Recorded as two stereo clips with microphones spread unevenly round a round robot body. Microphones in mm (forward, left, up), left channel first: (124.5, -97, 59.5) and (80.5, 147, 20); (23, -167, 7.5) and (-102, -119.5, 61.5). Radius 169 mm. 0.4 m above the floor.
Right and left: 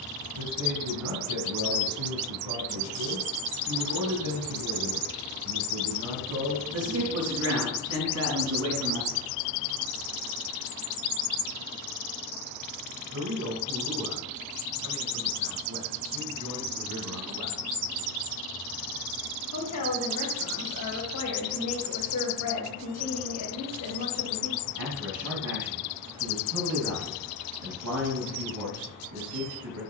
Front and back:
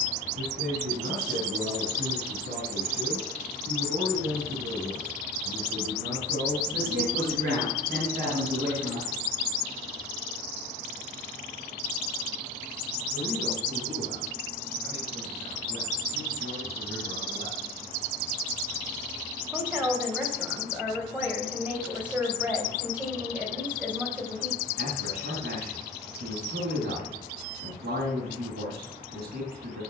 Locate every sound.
0.3 s a man speaking: 125° left, 4 m
6.7 s a man speaking: 80° left, 4.5 m
13.1 s a man speaking: 105° left, 3.5 m
19.5 s a woman speaking: 110° right, 3 m
24.8 s a man speaking: 125° left, 2.5 m